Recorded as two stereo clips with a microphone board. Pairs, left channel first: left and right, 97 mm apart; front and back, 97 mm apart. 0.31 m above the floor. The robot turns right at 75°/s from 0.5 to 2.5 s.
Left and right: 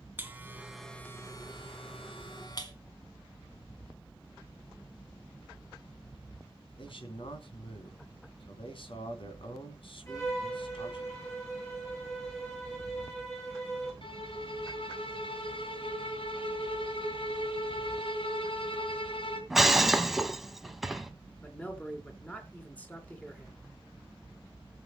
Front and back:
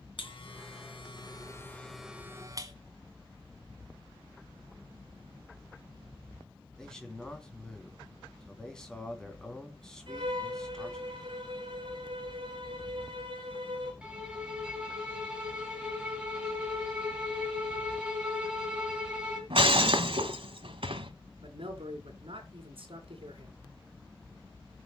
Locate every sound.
0.2 s a buzzer: 20° right, 1.7 m; by 2.7 s 130° left, 1.7 m
6.8 s a man speaking: 85° left, 2.5 m
10.1 s a violin: 145° left, 4 m
14.0 s a violin: 100° left, 3 m
19.5 s breaking glass: 175° right, 1.0 m
21.4 s a man speaking: 165° left, 3 m